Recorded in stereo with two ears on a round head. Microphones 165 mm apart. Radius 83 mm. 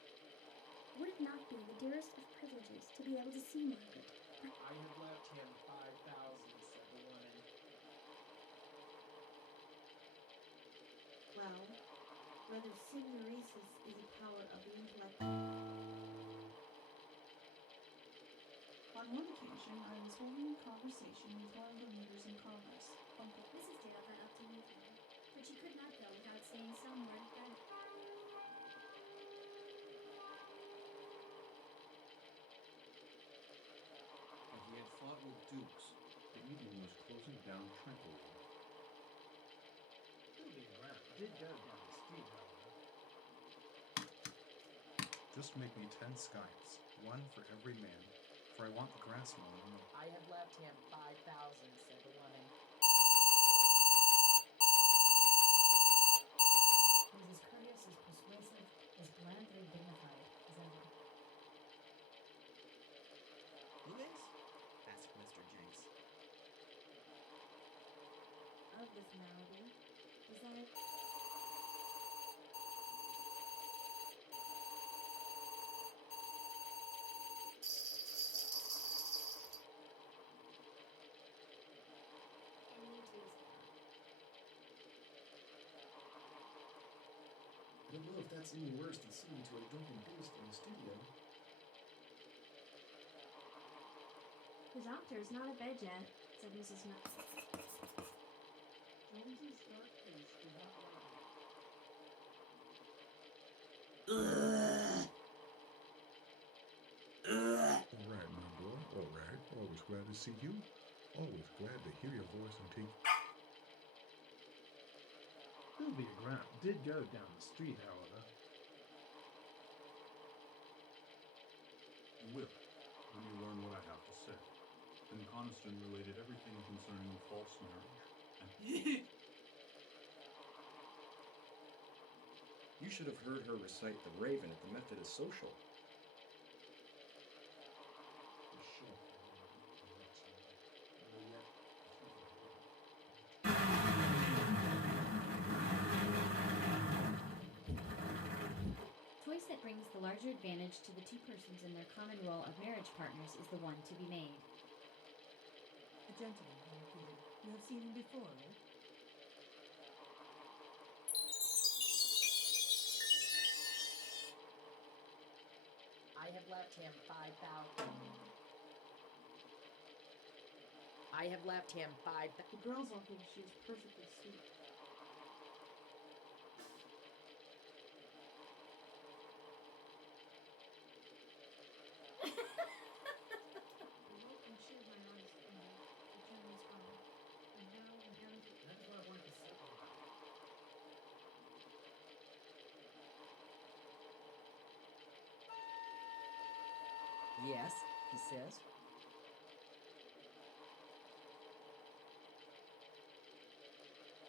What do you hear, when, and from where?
0.9 s a woman speaking: 55° left (ahead or behind), 0.7 m
4.6 s a woman speaking: 40° right (ahead or behind), 2 m
11.3 s a woman speaking: 65° right (ahead or behind), 3.5 m
15.2 s a guitar: 35° right (ahead or behind), 3 m
18.9 s a woman speaking: 30° right (ahead or behind), 2.5 m
23.5 s a woman speaking: 55° right (ahead or behind), 3 m
27.7 s a flute: 65° right (ahead or behind), 3 m
34.5 s a man speaking: 70° right (ahead or behind), 1.1 m
36.3 s a man speaking: 45° right (ahead or behind), 1.2 m
40.4 s a man speaking: 5° right (ahead or behind), 1.5 m
44.0 s tapping: 55° left (ahead or behind), 0.8 m
45.3 s a man speaking: 75° left (ahead or behind), 0.9 m
49.9 s a woman speaking: 20° right (ahead or behind), 0.9 m
52.8 s an alarm: 30° left (ahead or behind), 0.7 m
57.1 s a woman speaking: 35° right (ahead or behind), 3 m
63.9 s a man speaking: 45° right (ahead or behind), 0.7 m
68.7 s a woman speaking: 80° right, 3 m
70.8 s an alarm: 45° left (ahead or behind), 2 m
77.6 s a bell: 65° right (ahead or behind), 1.4 m
82.7 s a woman speaking: 35° left (ahead or behind), 2.5 m
87.9 s a man speaking: 50° left (ahead or behind), 1.8 m
94.7 s a woman speaking: 5° left (ahead or behind), 1.3 m
97.0 s writing: 10° right (ahead or behind), 0.6 m
99.1 s a woman speaking: 40° right (ahead or behind), 2.5 m
104.1 s a scream: 70° right (ahead or behind), 1.0 m
107.9 s a man speaking: 55° right (ahead or behind), 0.6 m
113.0 s a dog barking: 45° left (ahead or behind), 1.0 m
115.8 s a man speaking: 75° left (ahead or behind), 0.6 m
122.2 s a man speaking: 10° left (ahead or behind), 1.4 m
128.6 s a giggle: 65° right (ahead or behind), 1.4 m
132.8 s a man speaking: 50° right (ahead or behind), 0.8 m
138.5 s a man speaking: 55° right (ahead or behind), 1.5 m
143.4 s a drill: 50° right (ahead or behind), 3.5 m
149.2 s a woman speaking: 40° left (ahead or behind), 0.7 m
156.1 s a woman speaking: 10° right (ahead or behind), 1.1 m
161.1 s a chime: 20° left (ahead or behind), 1.0 m
166.2 s a woman speaking: 20° right (ahead or behind), 1.1 m
167.8 s a snare drum: 5° right (ahead or behind), 1.8 m
171.1 s a woman speaking: 45° left (ahead or behind), 0.5 m
172.5 s a woman speaking: 30° left (ahead or behind), 2 m
176.6 s a snare drum: 50° right (ahead or behind), 4 m
182.2 s a giggle: 5° right (ahead or behind), 1.3 m
184.1 s a woman speaking: 50° right (ahead or behind), 4 m
188.6 s a man speaking: 50° right (ahead or behind), 3.5 m
195.5 s a flute: 35° left (ahead or behind), 0.7 m
197.4 s a man speaking: 15° right (ahead or behind), 0.7 m